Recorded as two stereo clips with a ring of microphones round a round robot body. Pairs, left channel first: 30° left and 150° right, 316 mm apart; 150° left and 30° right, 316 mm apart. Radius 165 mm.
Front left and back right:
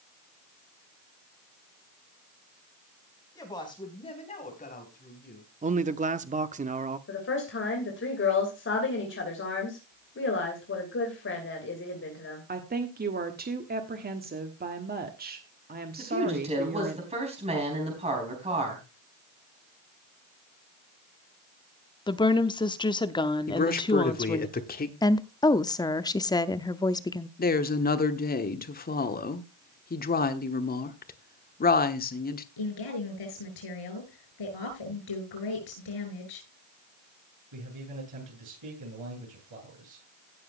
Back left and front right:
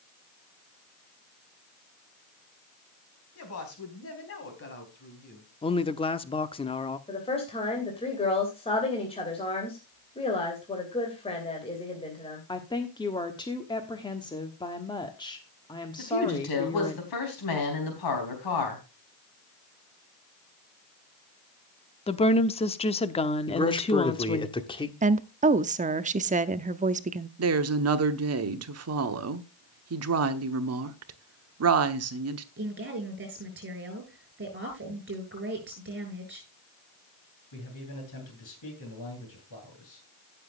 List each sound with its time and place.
3.4 s a woman speaking: 110° left, 4.5 m; by 5.5 s 90° left, 4 m
5.6 s a man speaking: 165° right, 0.7 m
7.1 s a woman speaking: 80° left, 3 m
12.5 s a woman speaking: 150° right, 1.3 m
16.0 s a woman speaking: 140° left, 4 m
22.1 s a woman speaking: 95° left, 0.8 m
23.5 s a man speaking: 80° left, 1.3 m
25.0 s a woman speaking: 30° right, 0.7 m
27.4 s a woman speaking: 20° right, 1.2 m
32.6 s a woman speaking: 30° left, 7.5 m
37.5 s a man speaking: straight behind, 7.5 m